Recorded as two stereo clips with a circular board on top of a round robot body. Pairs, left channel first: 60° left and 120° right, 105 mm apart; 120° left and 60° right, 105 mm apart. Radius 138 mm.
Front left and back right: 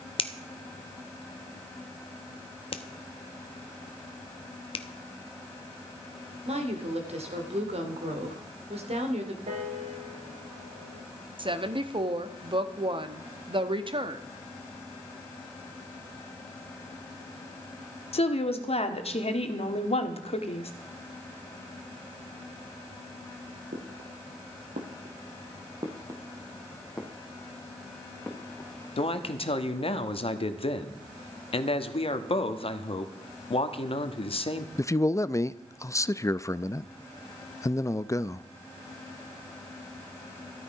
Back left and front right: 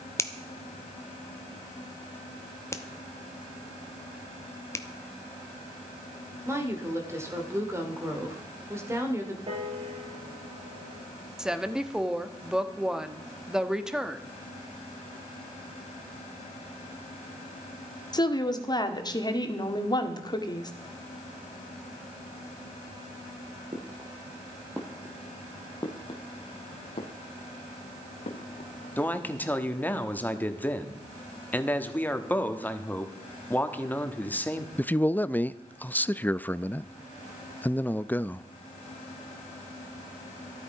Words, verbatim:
My eucalyptus or blue gum grove was down near the... seventy-four, Book one, The Return. Sylvia was glad that she had eaten only one of the cookies. No, I can tell you now as I did then, and as we are both, I hope, walking on to the same... If you will let me, I'll sit here for a minute, and then I'll go.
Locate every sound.
0.2 s a finger snap: 60° left, 1.0 m
6.5 s a woman speaking: 125° right, 2.5 m
9.5 s a piano: 100° right, 2 m
11.4 s a woman speaking: 145° right, 1.2 m
18.1 s a woman speaking: 75° left, 1.6 m
23.7 s footsteps: 110° right, 2.5 m; by 28.7 s 130° left, 4 m
29.0 s a man speaking: 50° left, 1.3 m
34.8 s a man speaking: 65° left, 0.6 m